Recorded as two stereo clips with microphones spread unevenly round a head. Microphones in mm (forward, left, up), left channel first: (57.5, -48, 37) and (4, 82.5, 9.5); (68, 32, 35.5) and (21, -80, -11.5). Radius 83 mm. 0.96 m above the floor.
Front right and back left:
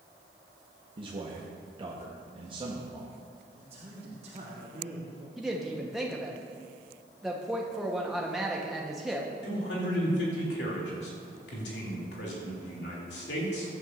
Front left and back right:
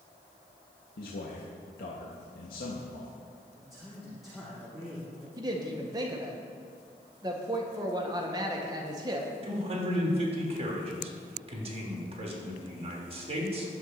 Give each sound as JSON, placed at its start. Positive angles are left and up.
{"t": 1.0, "sound": "a man speaking", "azimuth_deg": 65, "distance_m": 1.4}
{"t": 3.5, "sound": "a man speaking", "azimuth_deg": 160, "distance_m": 2.0}
{"t": 5.4, "sound": "a woman speaking", "azimuth_deg": -165, "distance_m": 1.3}
{"t": 9.4, "sound": "a man speaking", "azimuth_deg": -80, "distance_m": 3.5}